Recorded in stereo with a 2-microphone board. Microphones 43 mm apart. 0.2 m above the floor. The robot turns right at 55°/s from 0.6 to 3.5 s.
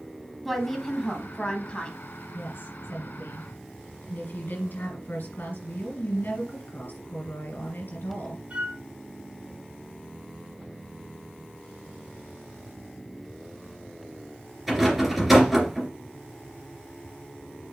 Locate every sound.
0.5 s a woman speaking: centre (ahead or behind), 1.2 m; by 2.0 s 25° left (ahead or behind), 1.2 m
2.3 s a woman speaking: 55° left, 2.5 m; by 8.4 s 120° left, 2.5 m
8.5 s a flute: 35° right (ahead or behind), 3 m
14.7 s a rattle: 5° right (ahead or behind), 2.5 m